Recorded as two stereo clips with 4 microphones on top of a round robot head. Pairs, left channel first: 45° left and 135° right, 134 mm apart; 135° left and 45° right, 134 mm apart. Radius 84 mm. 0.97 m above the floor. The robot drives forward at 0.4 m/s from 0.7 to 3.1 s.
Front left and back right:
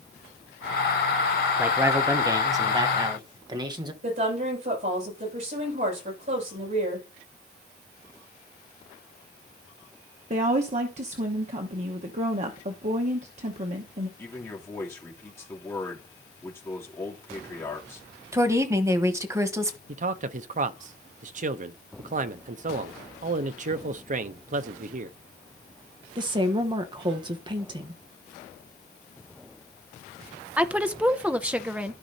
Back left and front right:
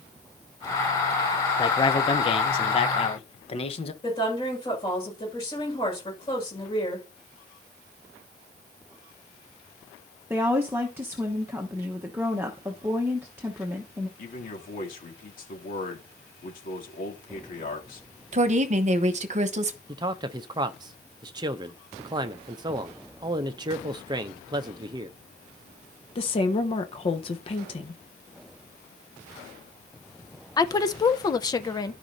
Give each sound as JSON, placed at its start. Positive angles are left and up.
{"t": 1.6, "sound": "a man speaking", "azimuth_deg": 160, "distance_m": 0.7}
{"t": 4.0, "sound": "a woman speaking", "azimuth_deg": -165, "distance_m": 6.0}
{"t": 10.3, "sound": "a woman speaking", "azimuth_deg": -120, "distance_m": 1.0}
{"t": 14.2, "sound": "a man speaking", "azimuth_deg": 120, "distance_m": 2.5}
{"t": 18.3, "sound": "a woman speaking", "azimuth_deg": -65, "distance_m": 1.1}
{"t": 19.9, "sound": "a man speaking", "azimuth_deg": -105, "distance_m": 0.6}
{"t": 26.1, "sound": "a woman speaking", "azimuth_deg": 175, "distance_m": 1.1}
{"t": 30.6, "sound": "a woman speaking", "azimuth_deg": 155, "distance_m": 0.7}